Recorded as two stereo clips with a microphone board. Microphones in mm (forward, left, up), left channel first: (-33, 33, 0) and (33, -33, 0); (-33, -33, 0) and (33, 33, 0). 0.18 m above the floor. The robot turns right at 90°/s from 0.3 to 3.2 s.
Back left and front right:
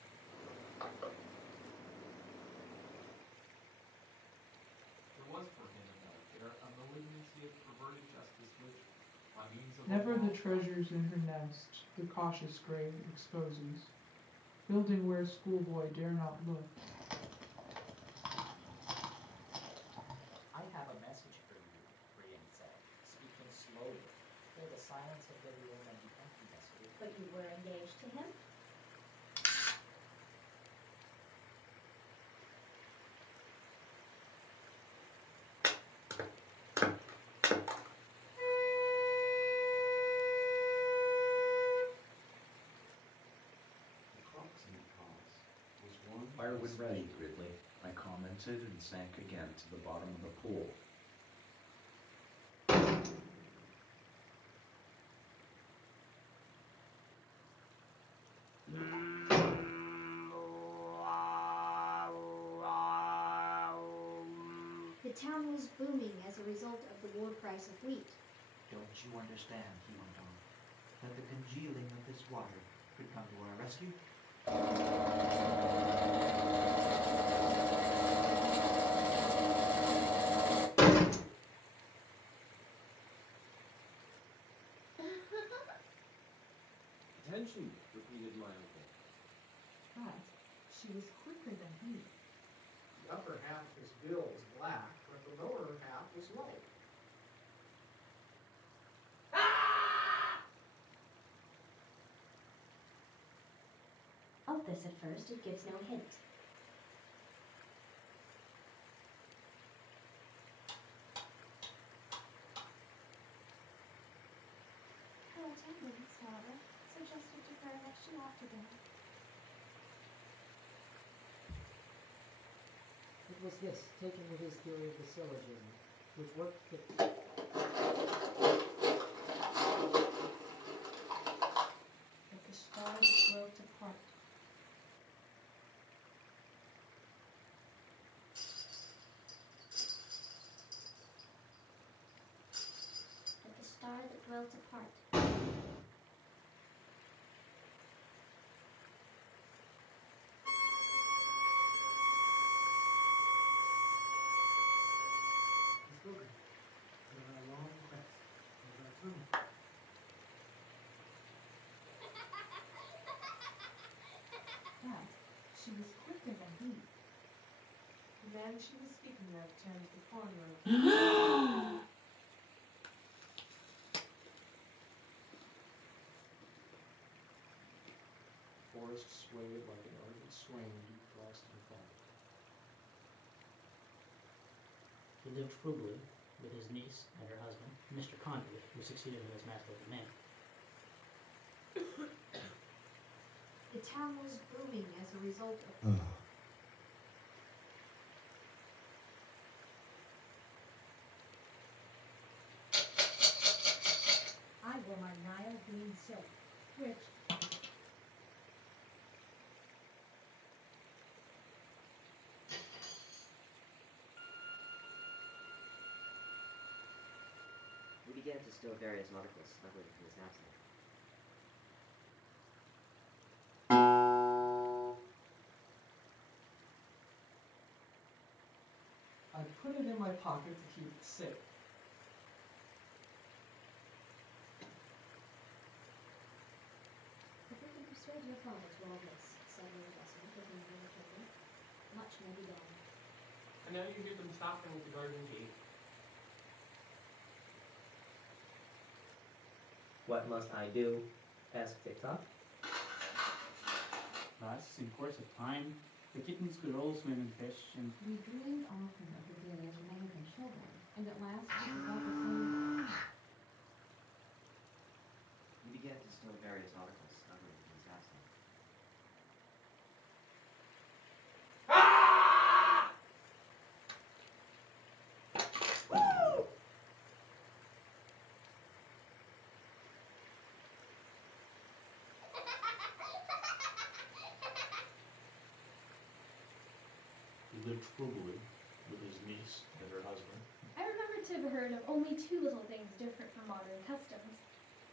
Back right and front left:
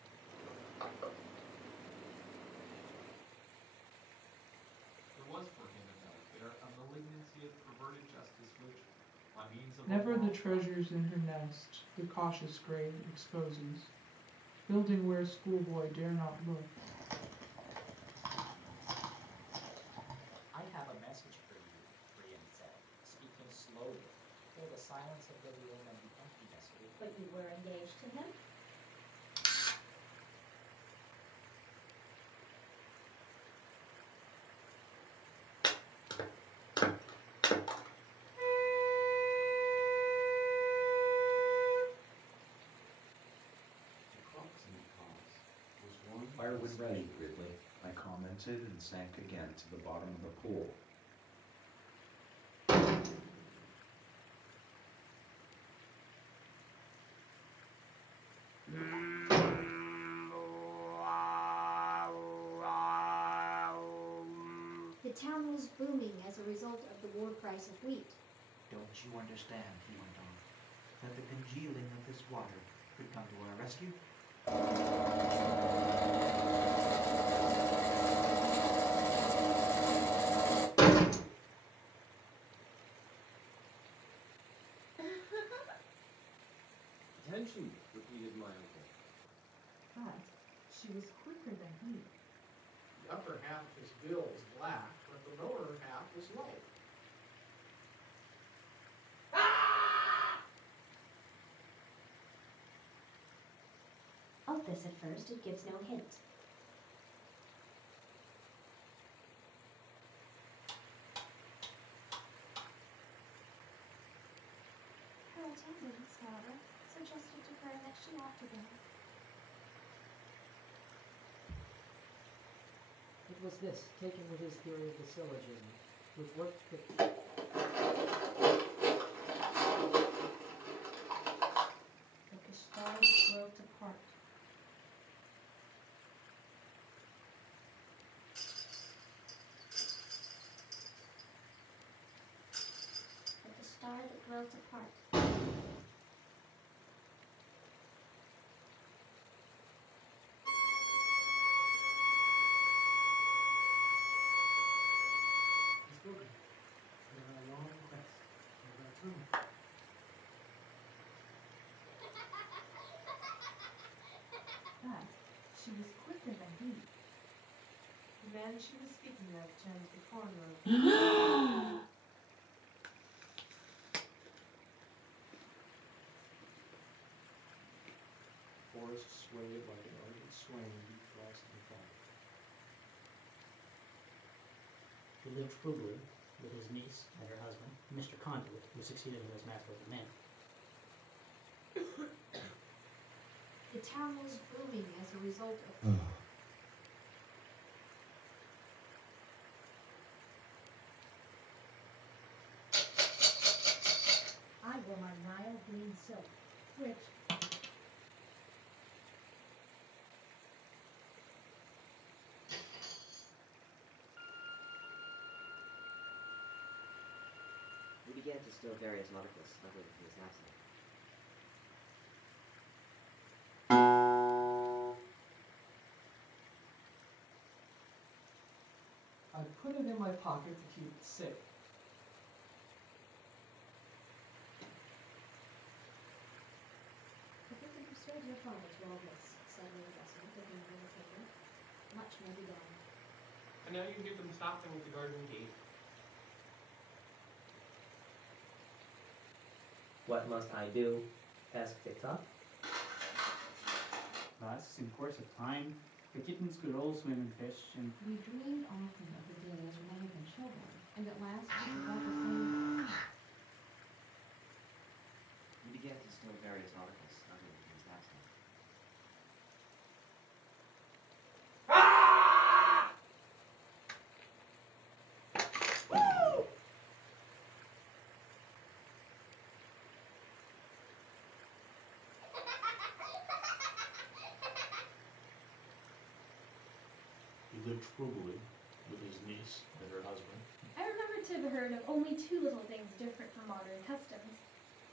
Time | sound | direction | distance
0.5 | crushing | 165° left | 2 m
5.2 | a man speaking | 30° right | 1.7 m
9.9 | a woman speaking | 120° left | 1.1 m
16.8 | chewing | 25° left | 0.7 m
20.5 | a man speaking | 155° left | 1.1 m
27.0 | a woman speaking | 170° right | 1.9 m
29.4 | a camera shutter | 160° right | 0.6 m
35.6 | chopping | 105° right | 0.8 m
38.4 | a flute | 95° left | 1.8 m
44.1 | a man speaking | 110° right | 1.5 m
46.4 | a man speaking | 160° right | 2.5 m
52.7 | a door slam | 60° left | 1.7 m
58.7 | singing | 150° left | 0.6 m
65.0 | a woman speaking | 175° left | 1.8 m
68.7 | a man speaking | 70° right | 1.4 m
74.5 | a drill | 95° right | 0.7 m
80.8 | a door slam | 175° right | 1.7 m
85.0 | a giggle | 175° left | 2.5 m
87.2 | a man speaking | straight behind | 2.5 m
90.0 | a woman speaking | 65° left | 1.8 m
93.0 | a man speaking | 125° left | 1.9 m
99.3 | a scream | 165° right | 2.5 m
104.5 | a woman speaking | 85° right | 1.1 m
110.7 | cutlery clinking | straight ahead | 1.7 m
115.3 | a woman speaking | 115° left | 1.0 m
121.5 | a thud | 170° left | 1.4 m
123.3 | a man speaking | 40° right | 1.4 m
126.9 | dishes clattering | 15° right | 1.1 m
132.3 | a woman speaking | 35° left | 1.0 m
138.3 | a rattle | 50° right | 1.0 m
143.4 | a woman speaking | straight behind | 1.9 m
145.1 | an explosion | 155° right | 2.5 m
150.4 | a violin | 110° right | 1.0 m
155.8 | a man speaking | 165° right | 2 m
159.3 | a clap | 130° right | 0.8 m
161.8 | laughter | 140° right | 1.4 m
164.8 | a woman speaking | 110° left | 1.2 m
168.2 | a woman speaking | 20° right | 1.7 m
170.7 | a gasp | 130° right | 0.8 m
172.8 | chewing | 120° left | 0.6 m
178.6 | a man speaking | 110° right | 1.4 m
185.2 | a man speaking | 100° right | 1.1 m
191.8 | a cough | 60° left | 1.9 m
193.7 | a woman speaking | 10° left | 2.5 m
195.8 | breathing | 75° left | 0.9 m
202.7 | a rattle | 30° left | 1.4 m
204.6 | a woman speaking | 50° left | 1.3 m
207.3 | a dropped coin | 140° left | 0.6 m
212.5 | cutlery clinking | 80° left | 1.2 m
214.2 | a violin | 120° left | 0.8 m
218.1 | a man speaking | 155° right | 2 m
223.7 | a guitar | 15° right | 1.3 m
229.3 | a man speaking | 30° left | 1.3 m
234.6 | a microwave | 150° right | 2.5 m
237.5 | a woman speaking | 155° left | 1.6 m
243.6 | a woman speaking | 155° left | 2 m
250.1 | a man speaking | 15° left | 1.4 m
252.6 | scissors | 35° left | 2.5 m
254.4 | a man speaking | 160° right | 1.5 m
258.0 | a woman speaking | 145° left | 1.0 m
261.5 | a blender | 165° right | 2.5 m
265.6 | a man speaking | 25° left | 1.9 m
271.7 | a scream | 50° left | 1.3 m
273.9 | crushing | 55° right | 0.7 m
275.9 | a shout | 45° right | 1.1 m
282.2 | laughter | 20° left | 1.0 m
287.5 | a man speaking | 85° right | 1.1 m
290.8 | a woman speaking | 5° right | 1.0 m